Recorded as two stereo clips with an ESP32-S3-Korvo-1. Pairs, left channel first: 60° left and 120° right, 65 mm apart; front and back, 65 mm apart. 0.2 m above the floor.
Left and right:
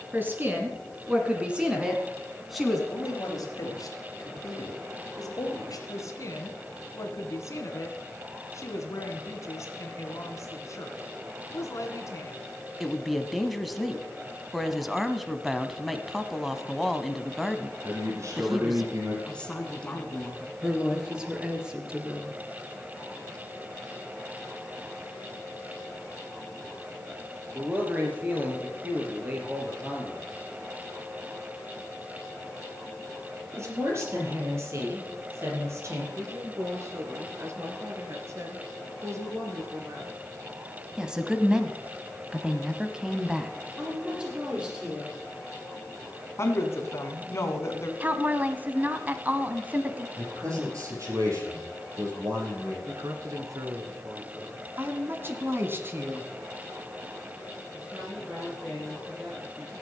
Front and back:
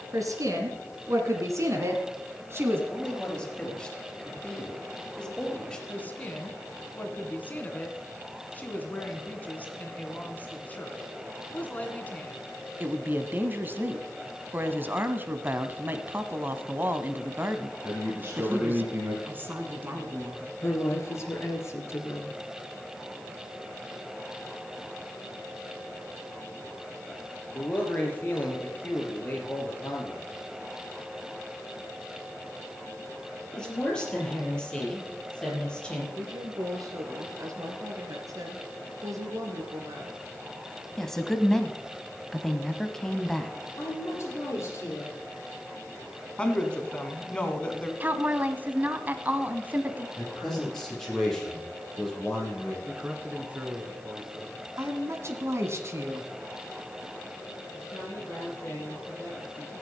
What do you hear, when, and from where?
0.1 s a woman speaking: 170° right, 2.5 m; by 2.8 s 145° left, 1.8 m
2.9 s a man speaking: 75° left, 4 m
5.9 s a woman speaking: 55° left, 2.5 m
12.8 s a woman speaking: 150° left, 1.2 m
17.8 s a man speaking: 130° right, 2.5 m
19.2 s a woman speaking: 130° left, 2.5 m
20.6 s a woman speaking: 45° right, 3 m
27.5 s a man speaking: 60° right, 4 m
33.5 s a woman speaking: 75° right, 5 m
36.1 s a woman speaking: 160° right, 3 m
41.0 s a woman speaking: 75° right, 1.0 m
43.8 s a woman speaking: 50° right, 5.5 m
46.4 s a woman speaking: 70° left, 2 m
48.0 s a woman speaking: 150° right, 1.2 m
50.2 s a man speaking: 85° right, 6.5 m
52.9 s a man speaking: 115° right, 2.5 m
54.8 s a woman speaking: 160° right, 1.7 m
57.7 s a man speaking: 45° right, 7.5 m